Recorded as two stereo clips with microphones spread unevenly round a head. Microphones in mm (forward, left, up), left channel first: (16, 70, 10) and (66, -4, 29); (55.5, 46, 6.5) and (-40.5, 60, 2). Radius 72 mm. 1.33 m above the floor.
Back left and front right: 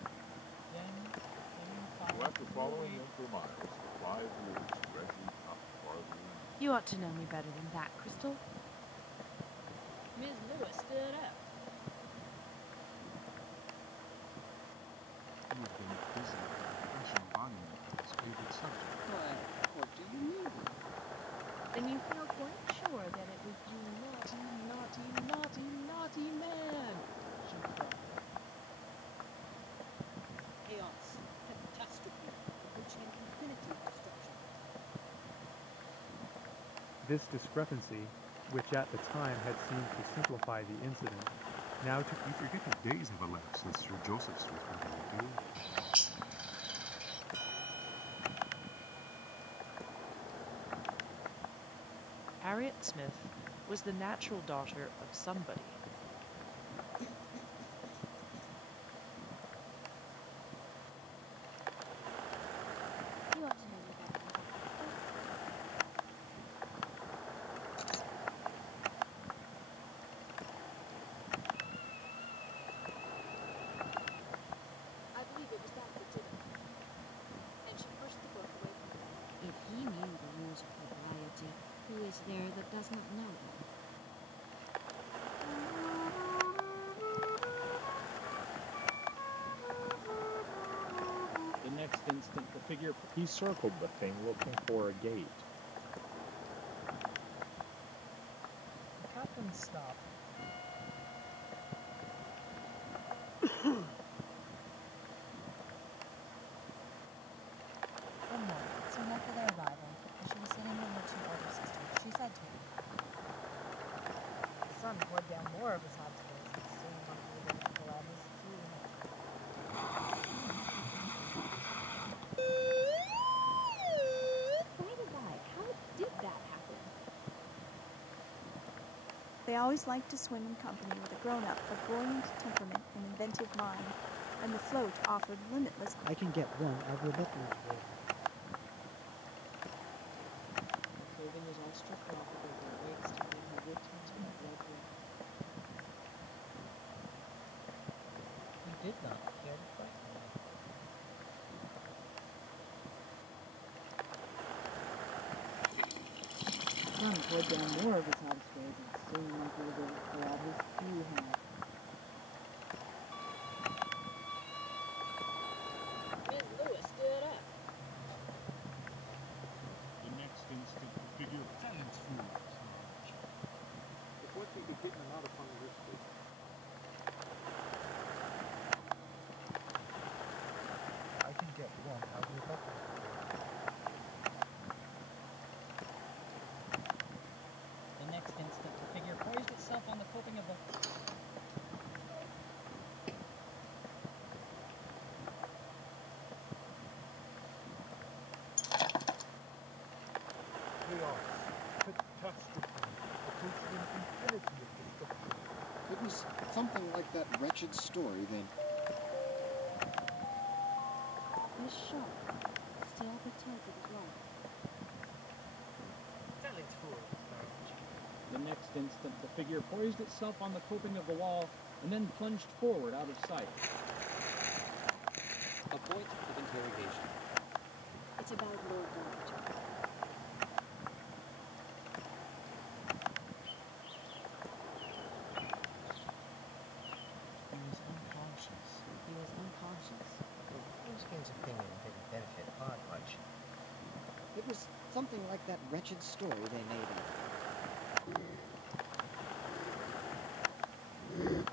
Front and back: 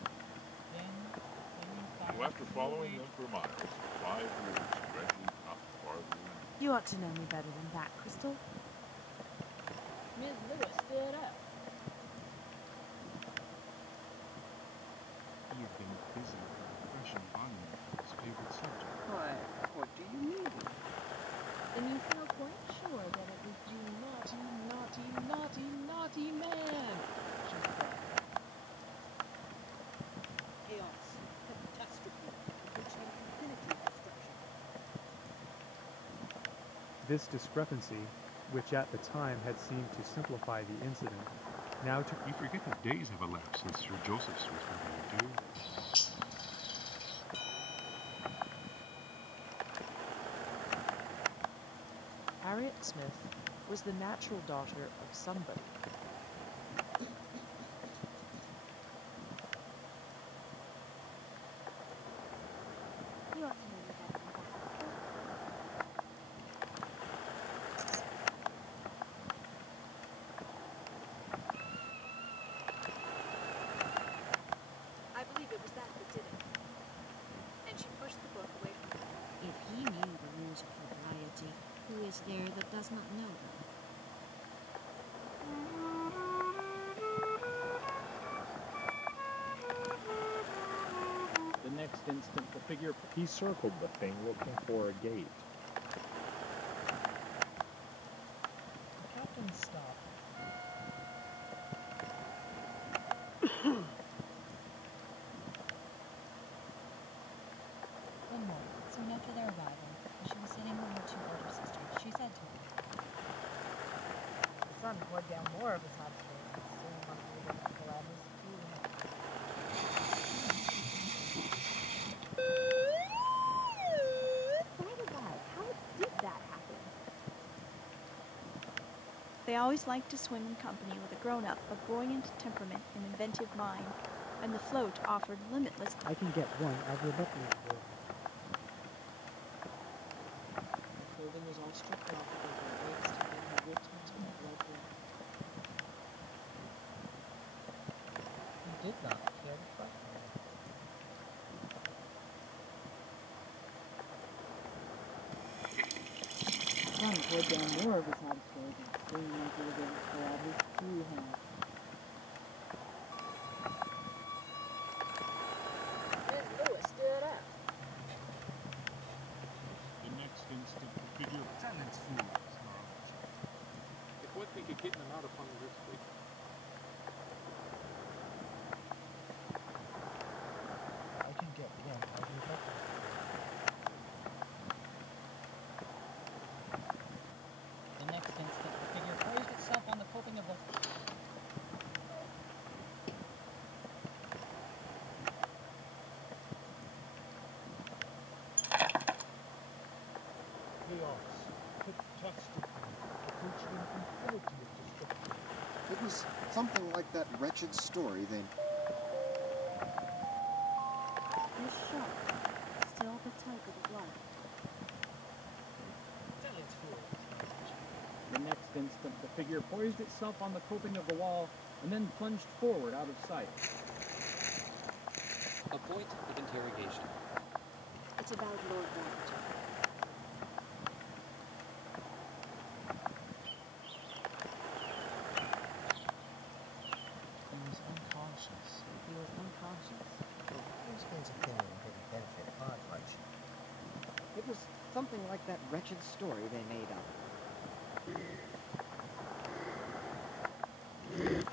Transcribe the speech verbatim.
So after following them for miles, the five wolves gradually hopped farther in. You ought to know me better than that, Crystal. Miss Lewis stood up. He had been busy with a fresh embodiment of his favorite subject. Why, what do you mean? Then you feel quite sure that it was you naughty, naughty, naughty, naughty man, she cried. Chaos, catastrophe, eviction, infinity, destruction. This discrepancy, which at the time had seemed to simplify the incident, now took... You forget that days have elapsed since Sir Joseph's was murdered, do you? Harriet Smith was the natural daughter of somebody. You ought to know me better than that, Crystal. I believe it was that that did it. And she pushed the book away from her. If he knew the rules of propriety, who is there that does not know them? The next instant, the figure... He circled the thing looking for a gate. The captain stopped. One morning, soon after their arrival, as she was sitting with her two older sisters, she said to them, The sun poured down more of his hot tears, and soon Monkey was able to pull out his clue now. By the by, how did that happen? They always liked to swim in company with a grown-up of buoyant temperament and inventive mind, and the float offered limitless... I can get one of your buttons, boy. Her clothing was all stripped off above her waist, and then her ribcage got blood red. He did not care to question her. The sun poured down more of his hottest rays, and soon Monkey was able to pull out his clue hat. Miss Lewis stood up. The next instant, the figure... Silence, fool, snarled the chief. If what we could get in and out upon the river station... I can get one of your buttons, boy. The next instant, the figure poised itself on the coping of a... Chaos, catastrophe, approaching an infinity of destruction. It was something like that wretched story they... This shot, still the type of his life. Silence, fool, snarled the chief. The next instant, the figure poised itself on the coping of the wall, and then plunged forward out of sight. A point of interrogation. It's about Lord Warburton. He was unconscious. He was unconscious. Well, Wolfsbane's opinion didn't benefit Pod much. It was something like that wretched story they made up.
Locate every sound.
0.7 s a woman speaking: straight behind
2.1 s a man speaking: 80° left
6.6 s a woman speaking: 55° left
10.2 s a woman speaking: 70° right
15.5 s a man speaking: 15° right
19.1 s a woman speaking: 105° left
21.7 s a woman speaking: 30° left
23.7 s a woman speaking: 150° left
30.6 s a man speaking: 50° right
37.0 s a man speaking: 55° left
42.2 s a man speaking: 65° left
45.5 s a bird: 20° left
47.3 s a bell: 5° left
52.4 s a woman speaking: 35° left
57.0 s a snare drum: 135° left
63.3 s a woman speaking: 110° right
67.8 s a camera shutter: 110° left
71.5 s a scream: 155° left
75.1 s a woman speaking: 90° left
79.4 s a woman speaking: 165° left
85.4 s a flute: 70° left
91.6 s a man speaking: 90° right
93.2 s a man speaking: 40° right
99.0 s a woman speaking: straight ahead
100.3 s a trumpet: 120° left
103.4 s a cough: 65° left
108.3 s a woman speaking: 5° right
114.7 s a woman speaking: 60° left
119.5 s tape being pulled: 155° right
122.4 s a siren: 105° right; by 124.6 s 115° right
124.7 s a woman speaking: 110° right
129.5 s a woman speaking: 75° left
136.0 s a man speaking: 85° right
141.0 s a woman speaking: 150° left
143.8 s a whoosh: 45° right
148.6 s a man speaking: 135° left
155.3 s a running tap: straight behind
156.9 s a woman speaking: 60° right
163.1 s a violin: 50° left
166.2 s a woman speaking: 115° left
167.8 s writing: 165° right
170.0 s a man speaking: 155° left
171.6 s a man speaking: 115° left
174.2 s a man speaking: 70° left
181.2 s a man speaking: 5° left
188.0 s a man speaking: 145° left
190.7 s a squeak: 70° right
193.1 s a thud: 20° left
198.6 s breaking glass: 110° left
200.9 s a man speaking: 5° left
205.9 s a man speaking: 125° left
208.6 s an alarm: 135° left
211.6 s a woman speaking: 105° left
216.4 s a man speaking: 10° left
218.3 s a man speaking: 115° right
223.6 s crumpling: 55° left
225.7 s a man speaking: 160° left
228.2 s a woman speaking: 125° left
233.4 s a bird: 145° left
237.5 s a man speaking: 135° left
239.1 s a man speaking: 110° right
240.8 s a man speaking: 45° left
244.3 s a man speaking: 90° right
248.1 s breathing: 80° left